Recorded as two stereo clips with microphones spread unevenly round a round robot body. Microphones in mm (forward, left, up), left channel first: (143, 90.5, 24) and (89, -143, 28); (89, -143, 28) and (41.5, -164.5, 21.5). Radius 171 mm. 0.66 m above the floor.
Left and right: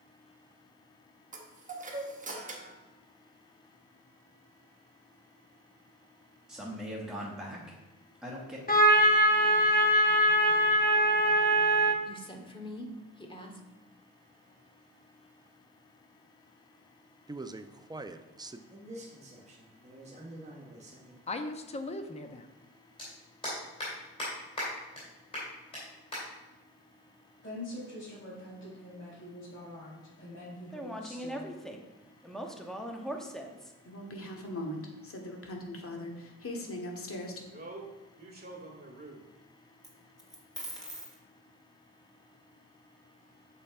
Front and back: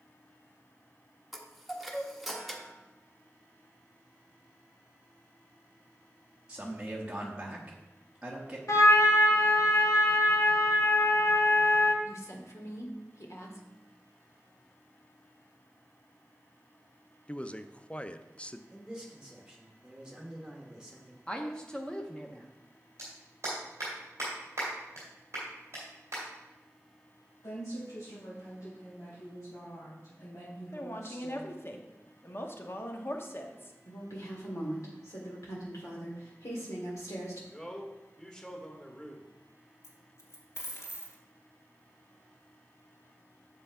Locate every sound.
1.3 s a chime: 70° right, 1.3 m
6.5 s a man speaking: 170° left, 1.0 m
8.7 s a trumpet: 20° left, 1.0 m
12.0 s a woman speaking: 10° left, 1.6 m
17.3 s a man speaking: 40° right, 0.5 m
18.7 s a man speaking: 110° right, 1.2 m
21.3 s a woman speaking: 90° left, 0.5 m
23.0 s a clap: 150° left, 2.5 m
27.4 s a woman speaking: 40° left, 4 m
30.7 s a woman speaking: 10° right, 1.1 m
33.9 s a woman speaking: 55° left, 1.7 m
37.5 s a man speaking: 55° right, 2 m
39.8 s a dropped coin: 5° left, 2.5 m